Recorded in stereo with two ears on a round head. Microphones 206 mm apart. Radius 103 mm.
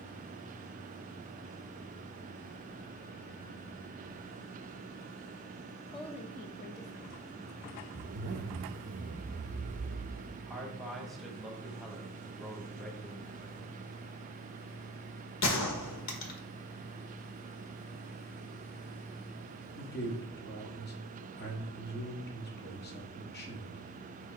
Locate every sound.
5.9 s a woman speaking: 20° left (ahead or behind), 0.8 m; by 7.4 s 40° left (ahead or behind), 1.5 m
8.0 s a zipper: 50° right (ahead or behind), 0.6 m
10.5 s a man speaking: centre (ahead or behind), 1.4 m
15.4 s a gunshot: 80° left, 1.4 m
19.8 s a man speaking: 45° left (ahead or behind), 1.4 m